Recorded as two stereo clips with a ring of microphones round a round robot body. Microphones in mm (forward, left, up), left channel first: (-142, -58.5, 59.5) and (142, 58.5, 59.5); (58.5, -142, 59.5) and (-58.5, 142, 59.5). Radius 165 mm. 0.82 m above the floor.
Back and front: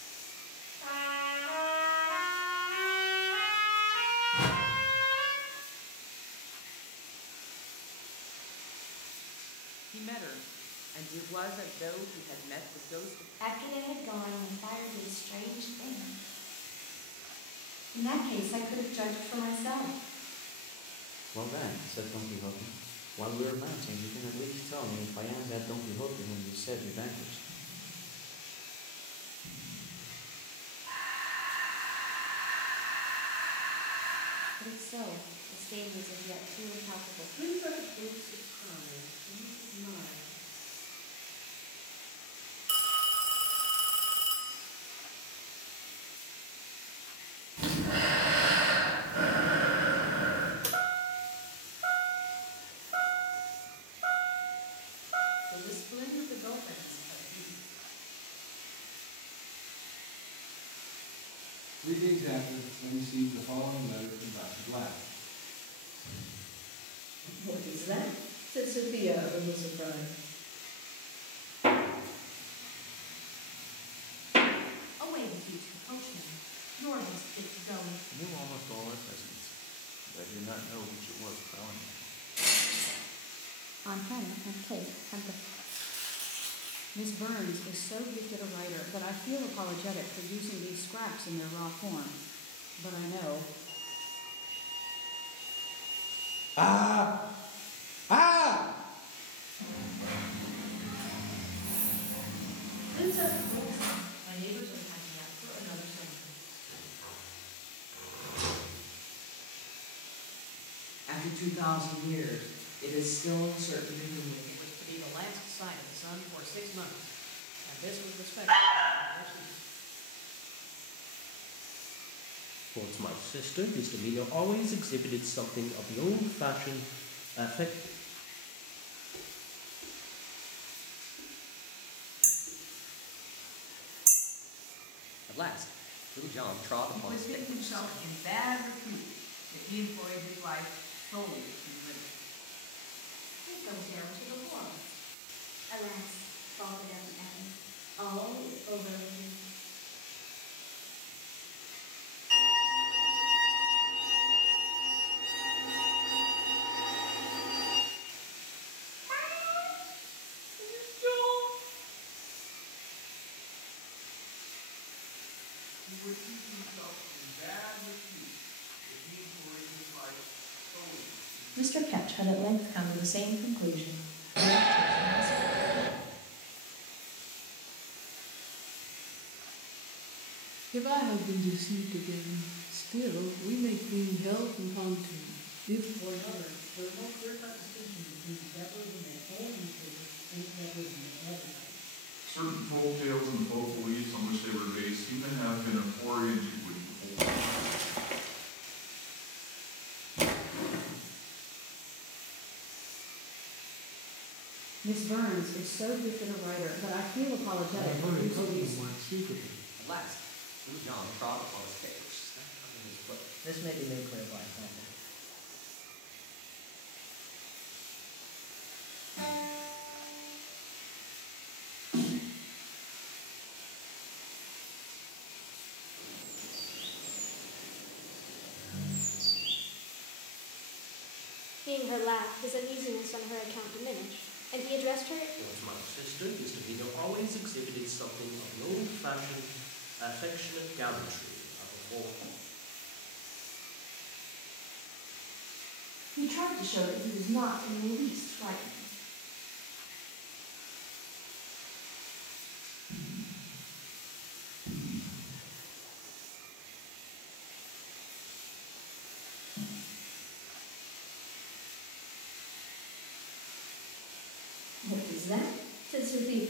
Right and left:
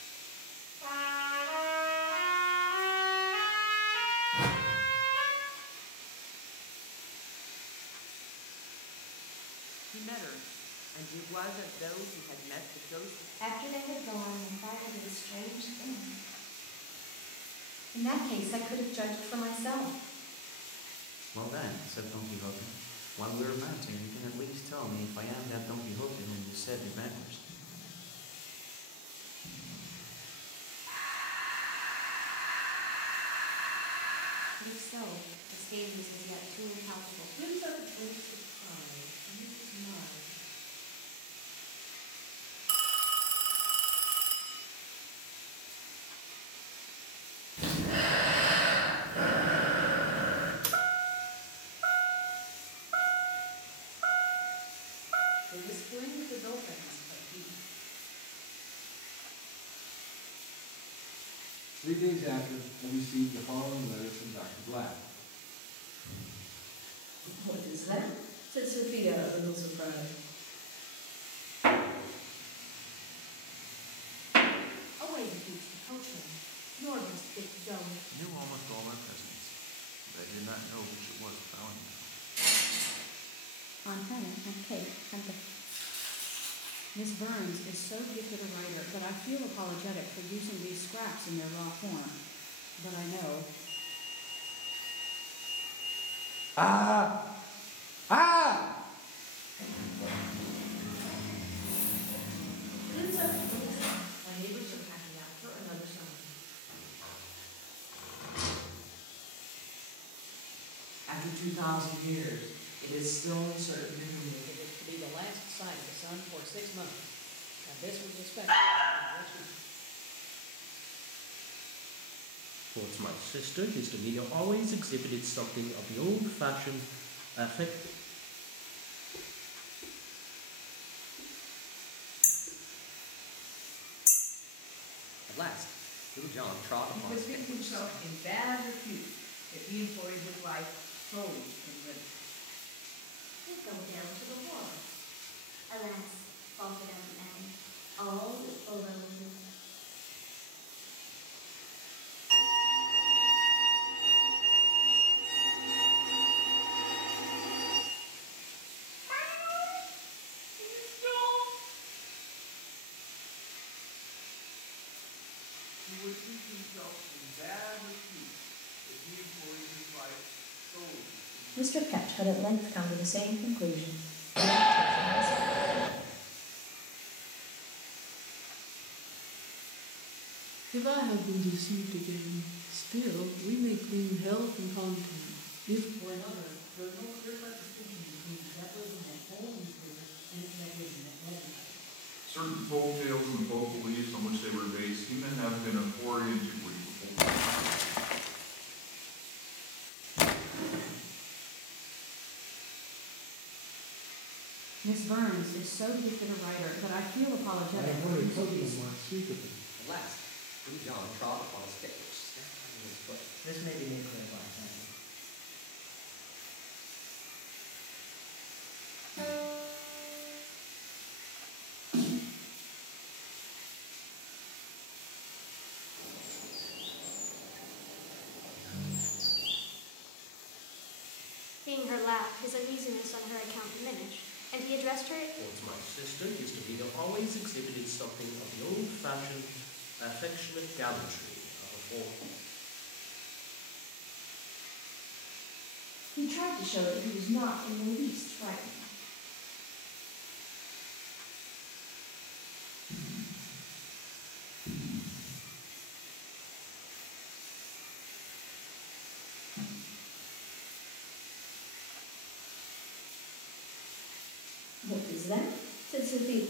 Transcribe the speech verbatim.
He met her, and it was as though he had met the ghost of... After they had gone, the fact did a strange thing. In that case, I could have judged for myself. Well then, said Don Quixote, while we are mounting, you can at least tell me if I am that Don Quixote whom you said you vanquished. But if so, the stage is as yet too impalpable. These are the ghosts of crime, and this is mine. The whispering of the dolphins are deep. Three days after, I received the following letter from Doctor Black. What is that? Said Sophia, a little surprised. Away with you two, coachman. Nor must it go. I knew almost all our presents, but I did not know which it was found. Aunt Hannah and Kate and the... Miss Burns is so gifted a writer that I feel apologetic for using these scraps in their raw form. But I know... Ah! Ah! Those are the books my neighbors are packing up for another summer. After two thousand years, it is still uncertain to whom it was to be the last sight of the sun for six months. And this was the spectacle. Towards my sister, Lucilio always exhibited something of the old-fashioned affect. At last, little John trod upon his stick. He would think himself in bad repute if he employed his life solely in living. He goes down to the war. Alas, faltered Aunt Anne, all is over with you. He would keep himself in bad repute if he employed his life solely. Mister Ketch had at length come to the same conclusion. If I have been deceived again, still we may claim health and content. If for another, there is no clear-cut distinction between capitalism and home newspapers and capitalism and advertising. Certain folk tales and folk beliefs on which they were based seem to have been a hoary antiquity before. Miss Burns is so gifted a writer that I feel apologetic for using these. At last, little John trod upon a stick which snapped on his foot. This may be made for a back, thank you. Seeing her laugh, his uneasiness on her account diminished, and he addressed her. Towards my sister, Giustiniano always exhibited something of the old-fashioned, affectionate gallantry of a form. He tried to show that he was not in the least frightened. What is that? Said Sophia.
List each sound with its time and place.
0.8 s a trumpet: 40° left, 3 m
4.3 s a whoosh: 170° right, 1.4 m
9.9 s a woman speaking: 105° right, 0.7 m
13.4 s a woman speaking: 140° right, 1.5 m
17.9 s a woman speaking: 155° right, 1.9 m
21.3 s a man speaking: 90° right, 0.8 m
27.5 s an explosion: 5° right, 2.5 m
30.8 s breathing: 40° left, 3 m
34.6 s a woman speaking: 90° left, 1.1 m
37.4 s a woman speaking: 75° left, 3 m
42.7 s a phone ringing: 95° left, 0.8 m
47.6 s breathing: 45° left, 1.4 m
50.6 s a chime: 90° left, 0.9 m
55.5 s a woman speaking: 130° right, 1.3 m
61.8 s a man speaking: 10° right, 2.5 m
66.0 s a thud: 80° left, 1.9 m
67.4 s a woman speaking: 85° left, 1.6 m
71.6 s hammering: 90° left, 1.3 m
75.0 s a woman speaking: 170° right, 1.6 m
78.1 s a man speaking: 130° left, 0.8 m
82.4 s a rattle: 110° left, 1.7 m
83.8 s a woman speaking: 35° right, 0.7 m
85.7 s chopping: 35° left, 2 m
87.0 s a woman speaking: 105° right, 0.8 m
93.7 s a violin: 120° left, 1.5 m
96.6 s a scream: 145° right, 0.8 m
99.6 s a dropped coin: straight ahead, 1.7 m
102.9 s a woman speaking: straight ahead, 2.5 m
104.2 s a woman speaking: 35° left, 2.5 m
106.7 s a rattle: 20° right, 1.2 m
111.1 s a woman speaking: 145° left, 1.8 m
114.5 s a man speaking: 40° left, 0.9 m
118.5 s an alarm: 5° left, 1.3 m
122.8 s a man speaking: 145° left, 0.5 m
127.8 s a whoosh: 30° left, 0.9 m
132.2 s hammering: 5° right, 1.4 m
135.3 s a man speaking: 110° right, 0.7 m
136.9 s a man speaking: 130° right, 1.5 m
143.5 s a woman speaking: 165° left, 1.8 m
145.7 s a woman speaking: 80° left, 2.5 m
152.3 s a violin: 80° left, 2.5 m
159.1 s a cat meowing: 5° right, 1.8 m
160.6 s crying: 80° left, 0.7 m
165.8 s a man speaking: 25° left, 2 m
171.6 s a woman speaking: 15° left, 1.1 m
174.4 s a shout: 20° left, 0.7 m
180.7 s a woman speaking: 75° left, 0.7 m
186.0 s a man speaking: 140° left, 2.5 m
192.3 s a man speaking: 30° left, 3 m
197.2 s an explosion: 45° right, 0.5 m
200.4 s a drawer: 160° left, 0.6 m
204.8 s a woman speaking: 95° left, 0.8 m
207.7 s a man speaking: 50° left, 0.7 m
209.8 s a man speaking: 5° right, 1.1 m
213.4 s a man speaking: 55° right, 1.1 m
219.2 s a guitar: 45° left, 2 m
221.9 s a snare drum: 70° left, 1.1 m
226.0 s a bird: 10° right, 1.5 m
228.6 s a ringtone: 60° left, 0.8 m
231.7 s a woman speaking: 85° right, 0.8 m
235.4 s a man speaking: 20° right, 1.1 m
242.2 s tapping: 20° left, 1.9 m
246.2 s a woman speaking: 5° left, 1.1 m
252.9 s an explosion: straight ahead, 1.0 m
259.6 s a snare drum: 130° left, 3.5 m
264.8 s a woman speaking: straight ahead, 1.4 m